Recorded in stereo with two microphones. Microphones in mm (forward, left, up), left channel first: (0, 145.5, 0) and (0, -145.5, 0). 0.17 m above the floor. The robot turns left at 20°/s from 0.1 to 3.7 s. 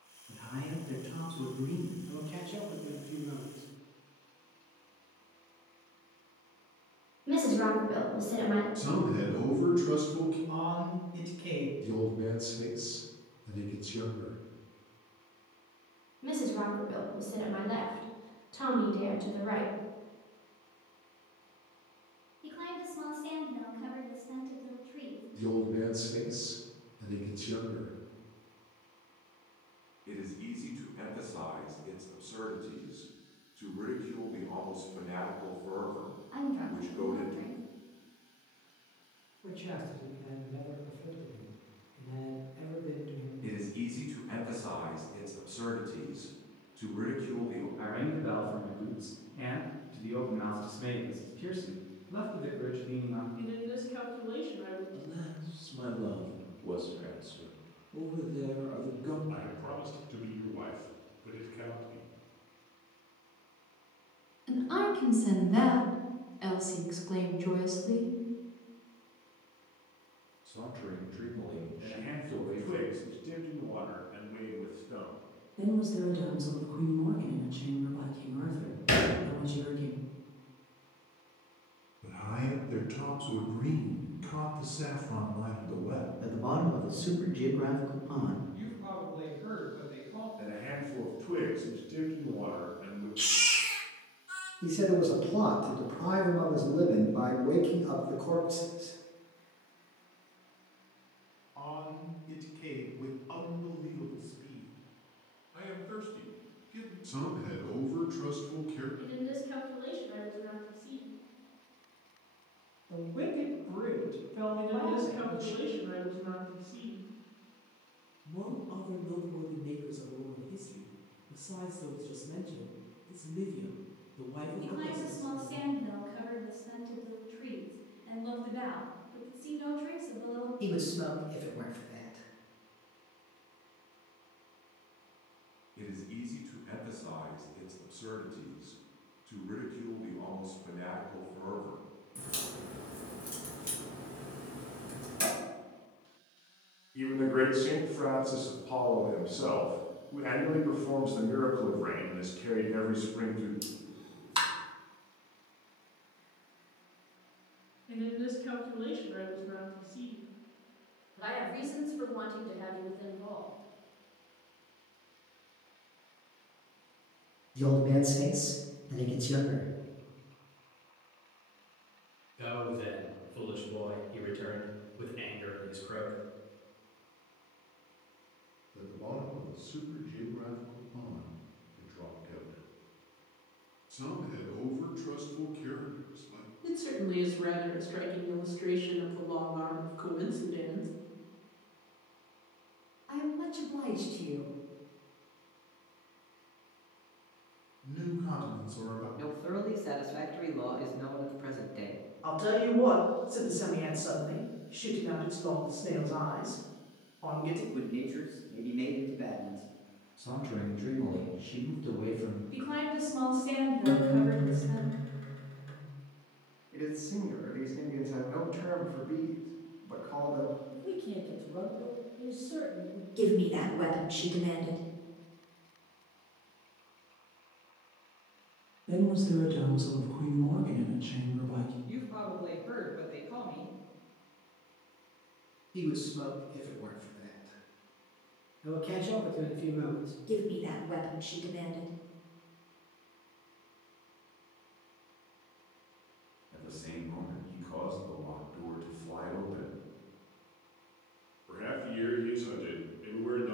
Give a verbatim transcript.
And high up, their tops were green. I will catch up with you in a few moments. Missus Rockerbilt will sit at my... Tom head over, trustful... On it came. The old man's face, and he gets younger. Missus Rockerbilt will sit at my left. Tommy Dare to the right. He climbed a small sandhill covered with stunted little trees. The old man's face, and he gets younger. It is easy to emphasize its absurdities, to ridicule the almost fanatical fervor I'm drunk. Which goaded him. For chastity had never afflicted him, and had ever been to him. It is easy to emphasize its absurdities, to ridicule the... I rang the bell from my boots, and, to the open-mouthed dismay of Missus Pearson, left the vicarage leaning on... And in this calculation I would... Alas, my love, was her answer. Over there are the gum... I have promised to be your wife, but it cannot be. And I can send that, Elsie exclaimed joyously. Sauntering dreamily, and a handful of twigs dipped in water and weighed with stone. Then was there a damsel of Queen Morgan in a chamber by King Arthur, and was Jurgen. But high up their tops were green, caught the saffron light of the web. At the bottom of a super geographical pond. You've probably heard what they call and a handful of twigs which dipped in water and would... He said it was a plot to deprive him of his living by waking up the corpses. On it came with unbelievable speed. I am thirsty. Give me... Tom had over trustful care. And in this calculation I was not deceived. The wicked brute fell into in this calculation I was not deceived. One other noteworthy neighbors of Roman history, besides those just mentioned, is Livia, the wife of... He climbed a small sandhill covered with stunted little trees, and looked about, but could see no trace of the little... He would smoke if it weren't for that. It is easy to emphasize its absurdities, to ridicule the almost fanatical fervor. Even the great Saint Francis of Paula himself, who annually performs the miracle of rain and is carried every spring through... And in this calculation I was not deceived. But I have reasons for wanting to have you within call. The old man's face, and he gets younger. Go then, foolish boy, he returned, with anger in his croak. At the bottom of the super geographical pond, it dropped out. Some had over trustful characters like... It certainly is rather a striking illustration of the long arm of coincidence. I am much obliged to you. New continents are about... No thoroughly satisfactory law is known at the present day. I'll tell you what, said the semi-ant suddenly, shooting out its long snail's eyes. On getting good natures may be made into bad ones. Sauntering dreamily, she moved away from... He climbed a small sandhill covered with snow. It is singular, these Indians have no term for bees, but call them... We can't get to Rugville, you're certain. Give me that weapon, she demanded. Then was there a damsel of Queen Morgan in a chamber by... You've probably heard what they call me. He would smoke if it weren't for that. I will catch up with you in a few moments. Give me that weapon, she demanded. At the same moment, he caused the locked door to fly open. For half a year he is hunted, everywhere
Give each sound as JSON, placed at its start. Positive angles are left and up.
{"t": 0.3, "sound": "a man speaking", "azimuth_deg": -95, "distance_m": 1.3}
{"t": 2.1, "sound": "a man speaking", "azimuth_deg": 5, "distance_m": 1.1}
{"t": 7.3, "sound": "a woman speaking", "side_deg": -5, "distance_m": 1.5}
{"t": 8.8, "sound": "a man speaking", "side_deg": 30, "distance_m": 1.9}
{"t": 10.5, "sound": "a man speaking", "side_deg": -40, "distance_m": 1.5}
{"t": 11.8, "sound": "a man speaking", "side_deg": 20, "distance_m": 1.0}
{"t": 16.2, "sound": "a woman speaking", "side_deg": 15, "distance_m": 1.4}
{"t": 22.4, "sound": "a woman speaking", "side_deg": -20, "distance_m": 1.9}
{"t": 25.4, "sound": "a man speaking", "side_deg": -30, "distance_m": 1.1}
{"t": 30.1, "sound": "a man speaking", "side_deg": -25, "distance_m": 1.5}
{"t": 36.3, "sound": "a woman speaking", "side_deg": -20, "distance_m": 1.0}
{"t": 39.4, "sound": "a man speaking", "side_deg": 20, "distance_m": 1.3}
{"t": 43.4, "sound": "a man speaking", "side_deg": 15, "distance_m": 1.2}
{"t": 47.8, "sound": "a man speaking", "side_deg": 5, "distance_m": 1.6}
{"t": 53.4, "sound": "a woman speaking", "side_deg": 5, "distance_m": 1.5}
{"t": 54.9, "sound": "a man speaking", "side_deg": -20, "distance_m": 1.2}
{"t": 59.3, "sound": "a man speaking", "side_deg": -30, "distance_m": 1.3}
{"t": 64.5, "sound": "a woman speaking", "side_deg": 0, "distance_m": 1.0}
{"t": 70.5, "sound": "a man speaking", "side_deg": -45, "distance_m": 1.5}
{"t": 71.8, "sound": "a man speaking", "side_deg": 30, "distance_m": 1.6}
{"t": 75.6, "sound": "a woman speaking", "side_deg": -10, "distance_m": 1.6}
{"t": 78.9, "sound": "a thud", "side_deg": 75, "distance_m": 0.8}
{"t": 82.0, "sound": "a man speaking", "side_deg": 30, "distance_m": 1.1}
{"t": 86.2, "sound": "a man speaking", "side_deg": -5, "distance_m": 1.1}
{"t": 88.5, "sound": "a woman speaking", "side_deg": -35, "distance_m": 2.0}
{"t": 90.4, "sound": "a man speaking", "side_deg": -25, "distance_m": 2.0}
{"t": 93.2, "sound": "a baby crying", "side_deg": -20, "distance_m": 1.7}
{"t": 94.6, "sound": "a man speaking", "side_deg": -20, "distance_m": 1.2}
{"t": 101.5, "sound": "a man speaking", "side_deg": 10, "distance_m": 1.0}
{"t": 105.5, "sound": "a man speaking", "side_deg": -40, "distance_m": 1.9}
{"t": 107.0, "sound": "a man speaking", "side_deg": 0, "distance_m": 1.6}
{"t": 109.0, "sound": "a woman speaking", "side_deg": -35, "distance_m": 1.4}
{"t": 112.9, "sound": "a woman speaking", "side_deg": -10, "distance_m": 1.1}
{"t": 114.5, "sound": "a woman speaking", "side_deg": -15, "distance_m": 1.4}
{"t": 118.2, "sound": "a woman speaking", "side_deg": 25, "distance_m": 1.5}
{"t": 124.6, "sound": "a woman speaking", "side_deg": -45, "distance_m": 1.7}
{"t": 130.6, "sound": "a man speaking", "side_deg": 35, "distance_m": 1.5}
{"t": 135.8, "sound": "a man speaking", "side_deg": 35, "distance_m": 1.2}
{"t": 142.2, "sound": "a crack", "side_deg": -30, "distance_m": 1.7}
{"t": 146.9, "sound": "a man speaking", "side_deg": 0, "distance_m": 1.1}
{"t": 153.6, "sound": "a pop", "side_deg": -20, "distance_m": 0.6}
{"t": 157.9, "sound": "a woman speaking", "side_deg": 40, "distance_m": 1.8}
{"t": 161.2, "sound": "a woman speaking", "side_deg": 10, "distance_m": 1.3}
{"t": 167.6, "sound": "a man speaking", "side_deg": 5, "distance_m": 1.9}
{"t": 172.4, "sound": "a man speaking", "side_deg": 30, "distance_m": 1.4}
{"t": 178.7, "sound": "a man speaking", "side_deg": 35, "distance_m": 1.9}
{"t": 183.9, "sound": "a man speaking", "side_deg": -30, "distance_m": 1.4}
{"t": 186.6, "sound": "a woman speaking", "side_deg": 15, "distance_m": 1.2}
{"t": 193.1, "sound": "a woman speaking", "side_deg": 15, "distance_m": 1.6}
{"t": 197.8, "sound": "a man speaking", "side_deg": 30, "distance_m": 1.8}
{"t": 199.2, "sound": "a man speaking", "side_deg": 5, "distance_m": 1.1}
{"t": 202.2, "sound": "a woman speaking", "side_deg": 10, "distance_m": 1.2}
{"t": 207.7, "sound": "a man speaking", "side_deg": -25, "distance_m": 1.3}
{"t": 210.2, "sound": "a man speaking", "side_deg": 20, "distance_m": 1.6}
{"t": 212.5, "sound": "a woman speaking", "side_deg": -10, "distance_m": 1.9}
{"t": 213.8, "sound": "a guitar", "side_deg": -45, "distance_m": 0.7}
{"t": 216.7, "sound": "a man speaking", "side_deg": -5, "distance_m": 1.1}
{"t": 220.7, "sound": "a man speaking", "side_deg": -20, "distance_m": 1.2}
{"t": 223.2, "sound": "a woman speaking", "side_deg": -20, "distance_m": 1.5}
{"t": 228.9, "sound": "a woman speaking", "side_deg": -15, "distance_m": 1.7}
{"t": 231.9, "sound": "a woman speaking", "side_deg": -10, "distance_m": 1.3}
{"t": 235.7, "sound": "a man speaking", "side_deg": 15, "distance_m": 1.5}
{"t": 238.6, "sound": "a man speaking", "side_deg": 5, "distance_m": 1.4}
{"t": 240.3, "sound": "a woman speaking", "side_deg": 30, "distance_m": 1.1}
{"t": 246.5, "sound": "a man speaking", "side_deg": 30, "distance_m": 2.0}
{"t": 251.5, "sound": "a man speaking", "side_deg": -5, "distance_m": 1.5}